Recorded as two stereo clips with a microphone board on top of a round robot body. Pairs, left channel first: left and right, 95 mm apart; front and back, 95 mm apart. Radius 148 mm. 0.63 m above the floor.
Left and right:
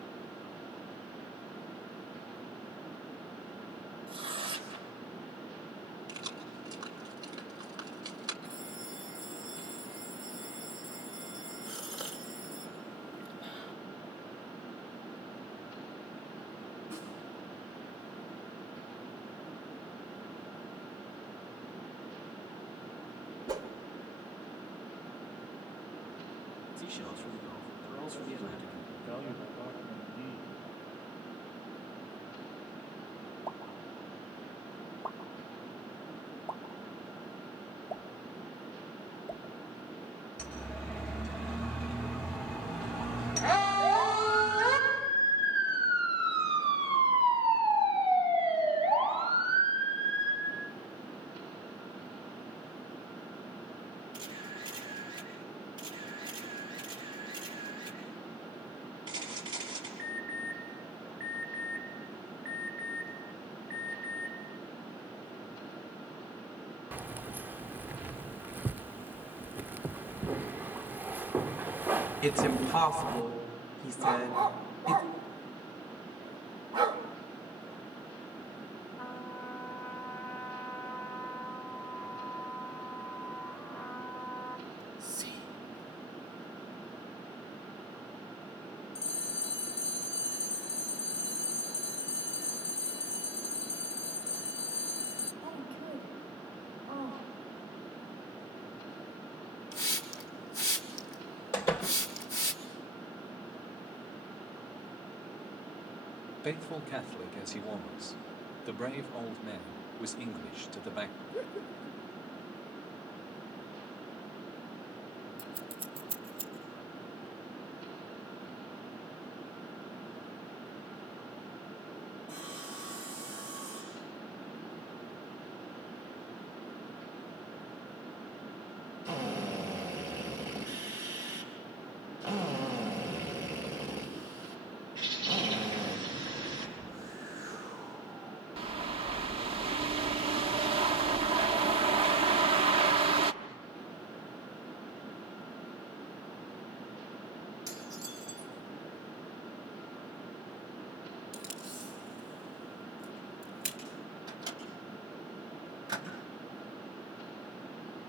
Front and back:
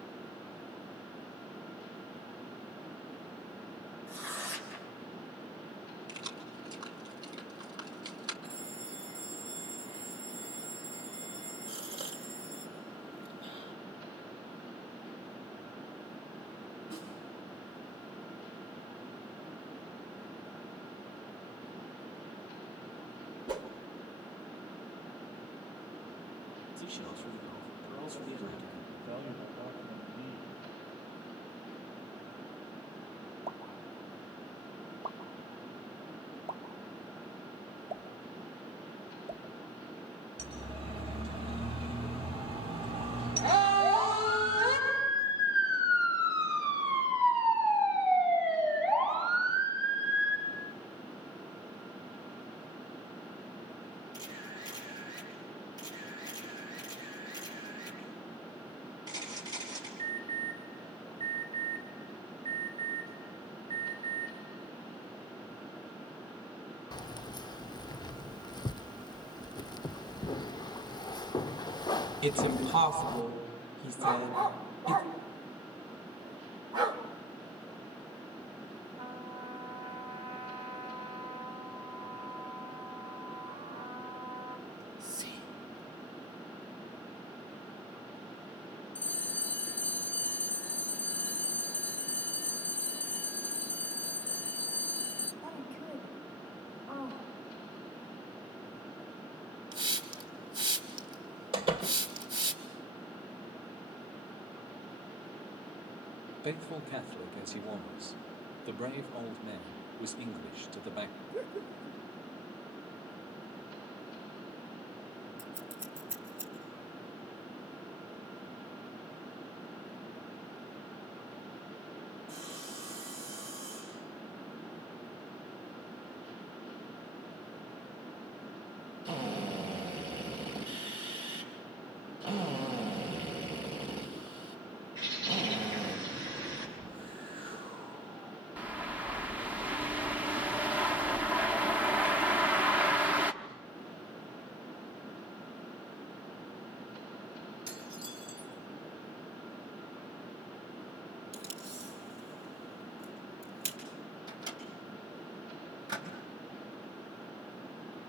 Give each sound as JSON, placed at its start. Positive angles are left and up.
{"t": 4.1, "sound": "tearing paper", "azimuth_deg": -110, "distance_m": 4.5}
{"t": 6.1, "sound": "keys jangling", "azimuth_deg": -135, "distance_m": 2.5}
{"t": 8.4, "sound": "a bell", "azimuth_deg": -165, "distance_m": 4.5}
{"t": 11.7, "sound": "a gasp", "azimuth_deg": 180, "distance_m": 3.5}
{"t": 16.9, "sound": "a snare drum", "azimuth_deg": -155, "distance_m": 9.0}
{"t": 23.5, "sound": "a whoosh", "azimuth_deg": -135, "distance_m": 2.0}
{"t": 26.8, "sound": "a man speaking", "azimuth_deg": -165, "distance_m": 8.0}
{"t": 28.9, "sound": "a man speaking", "azimuth_deg": 175, "distance_m": 3.0}
{"t": 33.5, "sound": "a pop", "azimuth_deg": 165, "distance_m": 2.0}
{"t": 40.4, "sound": "a siren", "azimuth_deg": 170, "distance_m": 8.0}
{"t": 43.8, "sound": "a siren", "azimuth_deg": -155, "distance_m": 6.5}
{"t": 54.1, "sound": "a camera shutter", "azimuth_deg": -135, "distance_m": 6.0}
{"t": 60.0, "sound": "an alarm", "azimuth_deg": -175, "distance_m": 8.5}
{"t": 66.9, "sound": "keys jangling", "azimuth_deg": -25, "distance_m": 0.6}
{"t": 72.2, "sound": "a woman speaking", "azimuth_deg": 160, "distance_m": 5.0}
{"t": 74.0, "sound": "a dog barking", "azimuth_deg": -135, "distance_m": 1.3}
{"t": 79.0, "sound": "a trumpet", "azimuth_deg": 170, "distance_m": 3.5}
{"t": 84.7, "sound": "whispering", "azimuth_deg": -135, "distance_m": 3.5}
{"t": 89.0, "sound": "a bell", "azimuth_deg": 75, "distance_m": 0.7}
{"t": 95.4, "sound": "a woman speaking", "azimuth_deg": -115, "distance_m": 5.5}
{"t": 99.7, "sound": "a hiss", "azimuth_deg": 150, "distance_m": 3.0}
{"t": 101.5, "sound": "a door slam", "azimuth_deg": 155, "distance_m": 3.0}
{"t": 106.4, "sound": "a man speaking", "azimuth_deg": 175, "distance_m": 2.0}
{"t": 111.3, "sound": "laughter", "azimuth_deg": 140, "distance_m": 1.1}
{"t": 115.4, "sound": "scissors", "azimuth_deg": -110, "distance_m": 3.5}
{"t": 122.3, "sound": "sawing", "azimuth_deg": -165, "distance_m": 9.0}
{"t": 129.1, "sound": "a drill", "azimuth_deg": -155, "distance_m": 5.0}
{"t": 134.9, "sound": "a bird", "azimuth_deg": -135, "distance_m": 7.5}
{"t": 136.8, "sound": "a whoosh", "azimuth_deg": -150, "distance_m": 3.5}
{"t": 138.6, "sound": "a bird", "azimuth_deg": -105, "distance_m": 0.9}
{"t": 147.7, "sound": "dishes clattering", "azimuth_deg": -145, "distance_m": 4.5}
{"t": 151.3, "sound": "tape being pulled", "azimuth_deg": -175, "distance_m": 4.0}
{"t": 154.3, "sound": "a microwave", "azimuth_deg": -135, "distance_m": 5.0}